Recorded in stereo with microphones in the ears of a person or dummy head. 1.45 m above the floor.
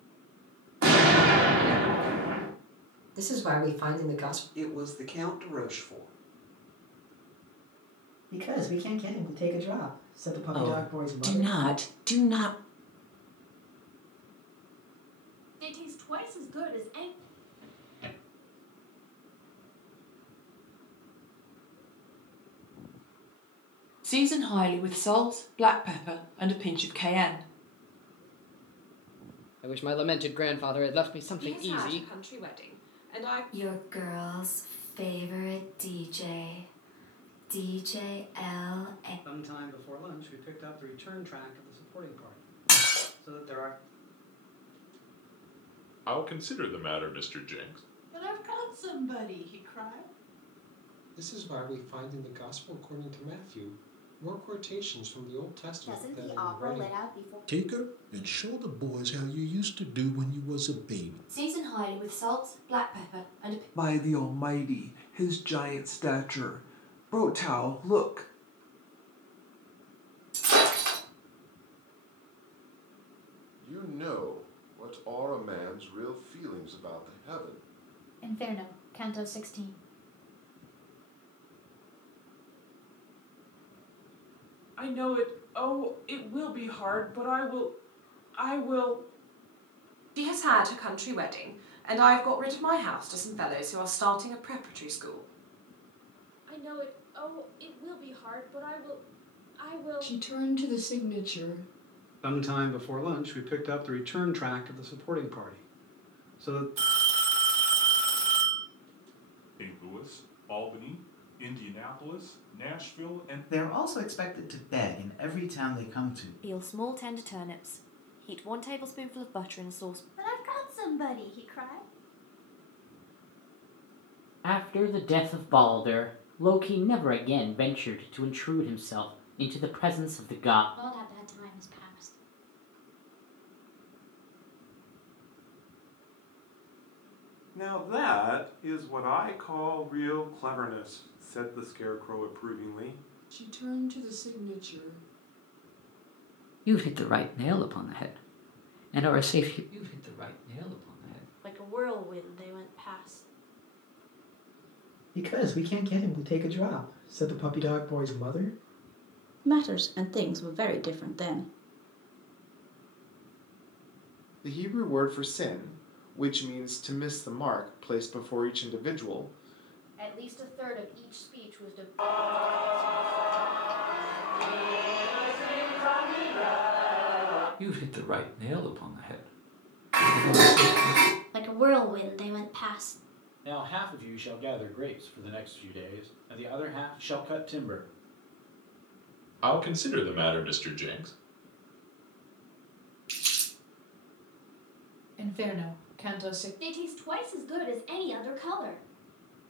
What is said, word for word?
This is why we find in the gospel. It was the Count de Rochefort. Because we can't get him to take a drop, said the puppy oh, dog boy's mother. Do not, do not. They taste twice as good as any. Season highly with salt, black pepper, and a pinch of cayenne. I wish my lamented grandfather had left me something He's easy. Had a country wedding, and I. Your girl's favorite D J, D J L A. Sometime before lunch, we picked up the return track of the supporting party, so that there are. I'll consider the matter, Mister Jenks. But I've got somebody, he cried. This is why we find in the Gospel according to Matthew more quotations from the Old Testament. Doesn't the opera let out before? Take her and show the boys how you used to do when you was a baby. Season highly with salt, black pepper, and a... By the Almighty, his giant stature. Brotow, look. You know what are a man's real feelings about the heaven. Inferno, Canto sixteen. I know it. Oh, it will be hard, but I will... I will... She has had her country wedding, and I have got rid of my house to some fellows who are starting a preparatory school. I know it. Oh, it will be hard, but I will... I will... She turned to the signature. Sometime before lunch, we picked up the return track of the supporting party. So that... Saint Louis, Albany, Indianapolis, Nashville, and... They are also expected to beg in every town they come to. Peel small tender turnips. Heat one tablespoonful of butter in a sauce. But I've got somebody, he cried. After the death of Balder, Loki never again ventured to intrude himself into the presence of the god. All that bad time has passed. Now that is what I call real cleverness, said the Scarecrow approvingly. She turned to the signature. You've hit the right nail upon the head, and are a safe... You've hit the right nail upon the head. Like a whirlwind they went past. Because we can't get him to take a drop, said the puppy dog boy's mother. Matters and things were very different then. The Hebrew word for sin, which means to miss the mark placed before each individual. At least a third of each speech was devoted. You've hit the right nail upon the head. Like a whirlwind they went past. Now half of you shall gather grapes for the next few days, and the other half shall cut timber. I'll consider the matter, Mister Jenks. Inferno, Canto six. They taste twice as good as any other color.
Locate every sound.
0.8 s an explosion: 50° right (ahead or behind), 1.2 m
3.2 s a man speaking: 65° right (ahead or behind), 1.2 m
4.5 s a woman speaking: centre (ahead or behind), 1.6 m
8.3 s a man speaking: 30° right (ahead or behind), 1.2 m
10.5 s a woman speaking: 5° left (ahead or behind), 0.9 m
15.6 s a woman speaking: 85° right, 1.2 m
17.2 s a drawer: 25° right (ahead or behind), 1.5 m
24.0 s a woman speaking: 5° left (ahead or behind), 0.8 m
29.6 s a man speaking: 35° left (ahead or behind), 0.5 m
31.4 s a woman speaking: 30° left (ahead or behind), 1.2 m
33.5 s a woman speaking: 20° left (ahead or behind), 1.9 m
39.2 s a man speaking: 15° left (ahead or behind), 1.8 m
42.7 s dishes clattering: 60° left (ahead or behind), 0.9 m
46.1 s a man speaking: 10° left (ahead or behind), 1.0 m
48.1 s a woman speaking: 40° right (ahead or behind), 2 m
51.2 s a man speaking: 40° right (ahead or behind), 1.9 m
55.9 s a woman speaking: 55° left (ahead or behind), 0.8 m
57.5 s a man speaking: 50° right (ahead or behind), 0.8 m
61.3 s a woman speaking: 55° right (ahead or behind), 1.4 m
63.8 s a woman speaking: 10° left (ahead or behind), 0.6 m
70.3 s breaking glass: 50° right (ahead or behind), 1.2 m
73.6 s a man speaking: 35° right (ahead or behind), 0.7 m
78.2 s a woman speaking: 5° left (ahead or behind), 0.9 m
84.8 s a woman speaking: 10° left (ahead or behind), 1.9 m
90.2 s a woman speaking: 65° right (ahead or behind), 1.0 m
96.5 s a woman speaking: 20° right (ahead or behind), 1.7 m
100.0 s a woman speaking: 45° left (ahead or behind), 1.2 m
102.2 s a man speaking: 5° right (ahead or behind), 1.4 m
106.8 s a phone ringing: 40° right (ahead or behind), 1.2 m
109.6 s a man speaking: 20° left (ahead or behind), 1.5 m
113.5 s a man speaking: 80° left, 1.1 m
116.4 s a woman speaking: 15° left (ahead or behind), 0.5 m
120.2 s a woman speaking: 65° left (ahead or behind), 0.7 m
124.4 s a man speaking: 75° left (ahead or behind), 0.6 m
130.7 s a woman speaking: 45° right (ahead or behind), 1.6 m
137.6 s a man speaking: 70° left (ahead or behind), 0.9 m
143.3 s a woman speaking: 70° right (ahead or behind), 1.1 m
146.7 s a man speaking: 75° left (ahead or behind), 0.6 m
149.7 s a man speaking: 20° right (ahead or behind), 1.6 m
151.4 s a woman speaking: 10° right (ahead or behind), 0.8 m
155.2 s a man speaking: 30° left (ahead or behind), 1.3 m
159.4 s a woman speaking: 20° right (ahead or behind), 0.7 m
164.4 s a man speaking: 30° left (ahead or behind), 0.8 m
170.0 s a woman speaking: 15° right (ahead or behind), 1.0 m
172.0 s singing: 55° left (ahead or behind), 1.3 m
177.6 s a man speaking: 30° right (ahead or behind), 0.5 m
179.9 s dishes clattering: 55° right (ahead or behind), 1.1 m
181.3 s a woman speaking: 65° right (ahead or behind), 1.0 m
183.4 s a man speaking: 30° right (ahead or behind), 1.1 m
189.4 s a man speaking: 45° right (ahead or behind), 1.9 m
193.1 s crumpling: 30° right (ahead or behind), 1.9 m
195.2 s a woman speaking: 10° right (ahead or behind), 1.7 m
196.6 s a woman speaking: 30° right (ahead or behind), 1.9 m